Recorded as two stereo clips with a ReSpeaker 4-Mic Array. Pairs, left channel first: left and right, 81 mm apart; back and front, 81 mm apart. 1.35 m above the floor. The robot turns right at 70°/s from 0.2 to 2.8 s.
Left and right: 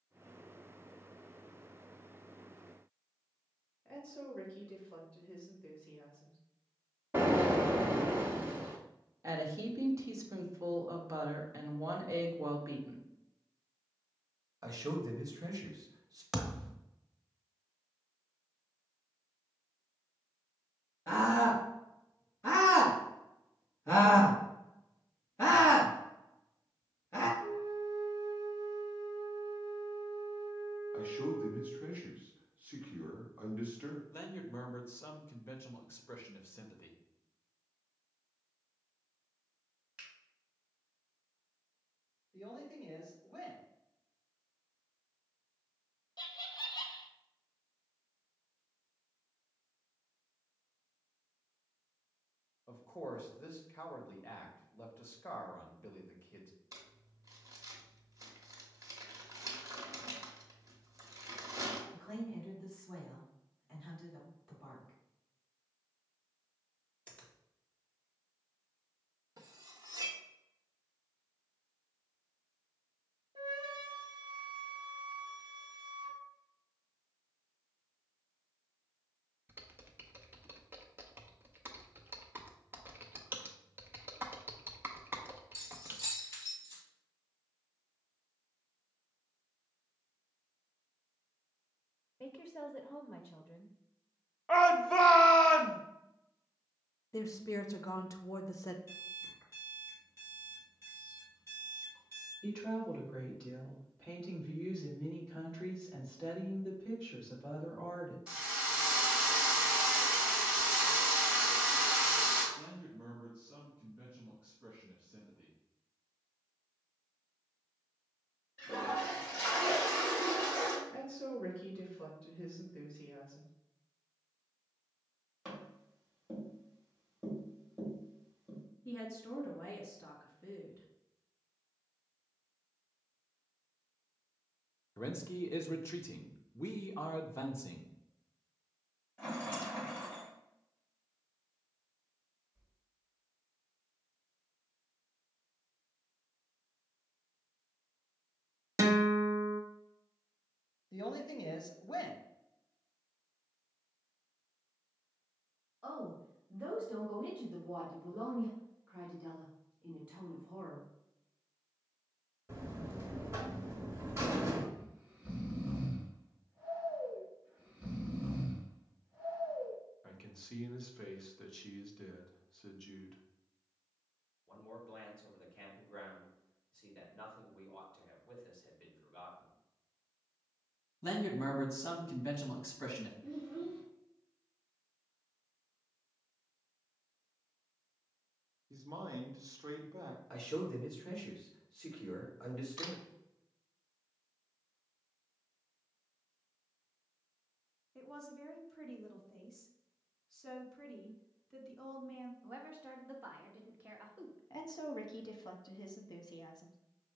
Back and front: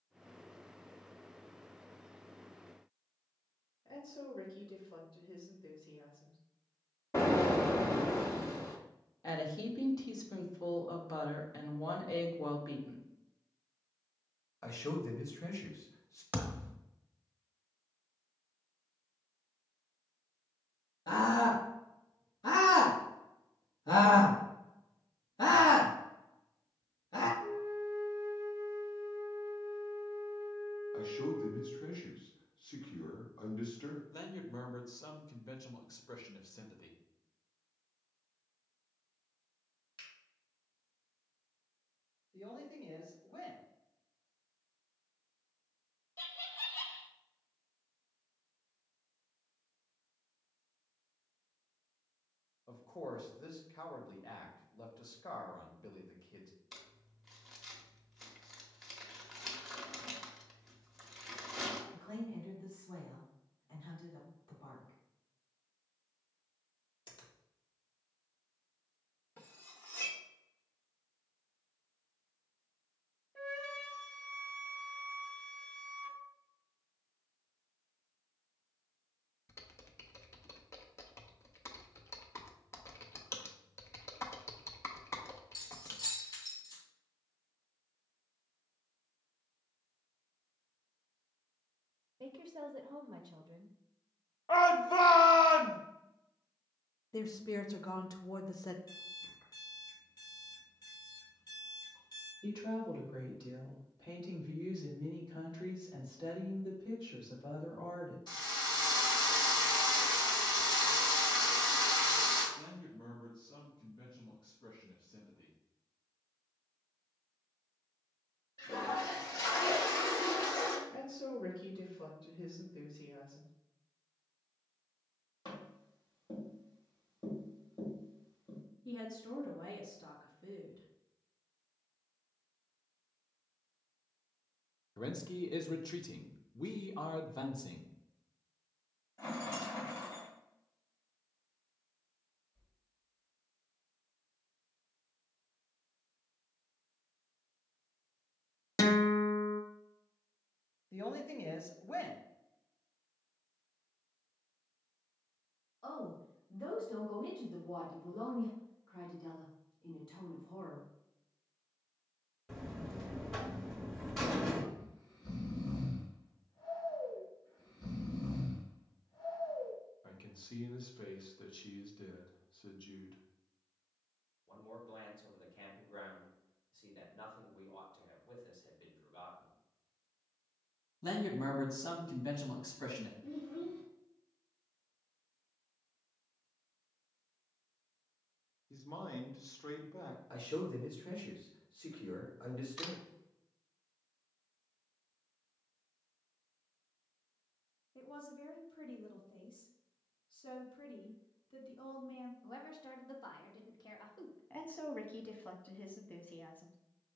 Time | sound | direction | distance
3.9 | a woman speaking | 165° left | 1.9 m
7.1 | an explosion | 140° right | 1.1 m
9.2 | a woman speaking | 140° right | 1.0 m
14.6 | a man speaking | 130° right | 1.1 m
16.3 | a thud | 5° right | 0.9 m
21.1 | a scream | 150° left | 2.5 m
27.4 | a flute | 55° right | 0.7 m
30.9 | a man speaking | 160° right | 1.2 m
34.1 | a man speaking | 145° left | 0.9 m
40.0 | a finger snap | 170° right | 2 m
42.3 | a woman speaking | straight behind | 2.5 m
46.2 | laughter | 120° left | 0.8 m
52.7 | a man speaking | 150° left | 1.1 m
56.7 | crumpling | 90° right | 1.1 m
61.9 | a woman speaking | straight behind | 2.5 m
67.1 | a finger snap | 160° left | 1.3 m
69.4 | cutlery clinking | 120° right | 1.0 m
73.3 | a flute | 100° right | 0.8 m
79.5 | typing on a keyboard | 140° right | 0.6 m
85.5 | keys jangling | 150° left | 2 m
92.2 | a woman speaking | 30° left | 0.6 m
94.5 | a shout | 170° left | 0.9 m
97.1 | a woman speaking | 140° left | 0.6 m
98.9 | an alarm clock | 150° left | 1.7 m
102.4 | a woman speaking | 170° left | 2.5 m
108.3 | a drill | 170° right | 1.9 m
112.5 | a man speaking | 170° right | 2 m
118.6 | a toilet flushing | 155° left | 1.7 m
120.9 | a woman speaking | 165° left | 1.6 m
125.5 | tapping | straight behind | 2.5 m
128.8 | a woman speaking | 155° left | 2.5 m
135.0 | a man speaking | 145° left | 0.6 m
139.2 | a rattle | 155° left | 1.9 m
142.6 | a whoosh | 165° right | 1.5 m
148.8 | a guitar | 140° right | 0.6 m
150.9 | a woman speaking | 120° left | 0.7 m
155.8 | a woman speaking | 165° right | 1.3 m
162.5 | a buzzer | 95° right | 1.3 m
164.7 | snoring | 165° right | 1.4 m
170.0 | a man speaking | 175° left | 1.0 m
174.5 | a man speaking | 170° left | 2.0 m
181.0 | a man speaking | 150° left | 1.5 m
183.2 | a child speaking | 175° left | 1.3 m
188.7 | a man speaking | 135° right | 0.9 m
190.3 | a man speaking | 175° left | 1.8 m
192.8 | a camera shutter | 85° right | 0.9 m
197.9 | a woman speaking | 175° left | 1.1 m
202.4 | a woman speaking | 155° right | 1.1 m
204.5 | a woman speaking | 110° left | 0.8 m